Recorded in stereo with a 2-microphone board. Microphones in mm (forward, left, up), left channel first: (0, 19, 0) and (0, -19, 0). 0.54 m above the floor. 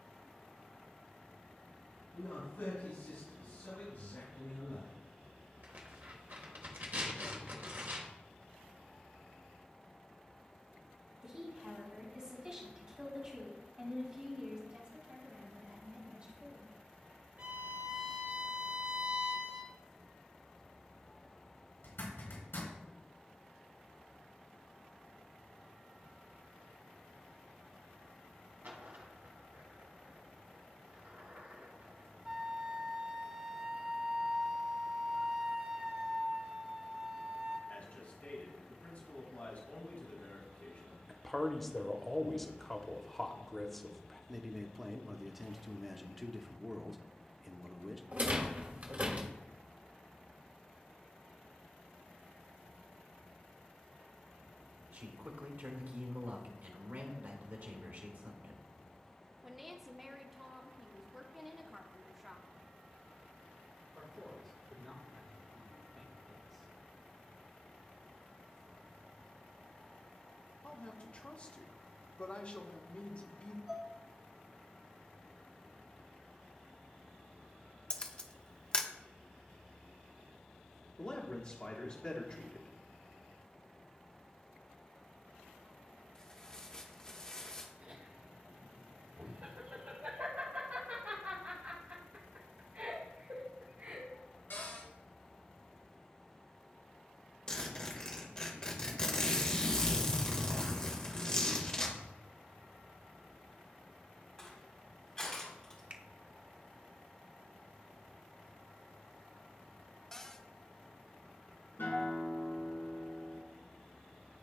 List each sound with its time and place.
2.1 s a man speaking: 75° left (ahead or behind), 3.5 m
5.6 s tearing paper: 60° right (ahead or behind), 1.3 m
11.2 s a woman speaking: 25° right (ahead or behind), 3.5 m
14.7 s a woman speaking: 35° right (ahead or behind), 3 m
17.4 s a violin: 60° right (ahead or behind), 3.5 m
21.8 s a zipper: 75° left (ahead or behind), 3.5 m
28.6 s a dropped coin: 65° right (ahead or behind), 1.7 m
32.2 s a flute: 25° right (ahead or behind), 1.0 m
37.7 s a man speaking: 40° left (ahead or behind), 1.3 m
41.1 s a man speaking: 5° left (ahead or behind), 0.7 m
44.3 s a man speaking: 5° right (ahead or behind), 0.6 m
48.1 s a rattle: 45° right (ahead or behind), 1.4 m
54.9 s a man speaking: 60° right (ahead or behind), 1.9 m
59.4 s a woman speaking: 5° right (ahead or behind), 0.7 m
64.0 s a man speaking: centre (ahead or behind), 1.2 m
70.6 s a woman speaking: 35° left (ahead or behind), 1.0 m
73.7 s dishes clattering: 20° right (ahead or behind), 3 m
77.9 s a camera shutter: 30° left (ahead or behind), 0.6 m
81.0 s a man speaking: 35° left (ahead or behind), 0.9 m
86.2 s tearing paper: 20° left (ahead or behind), 0.9 m
87.8 s laughter: 55° right (ahead or behind), 2.5 m
94.5 s a cupboard door: 70° left (ahead or behind), 2.5 m
97.5 s a zipper: 20° left (ahead or behind), 1.4 m
104.4 s crushing: 15° left (ahead or behind), 2.5 m
105.9 s a finger snap: 40° right (ahead or behind), 0.7 m
110.1 s a cupboard door: 15° left (ahead or behind), 0.6 m
111.8 s a guitar: 80° left, 3.5 m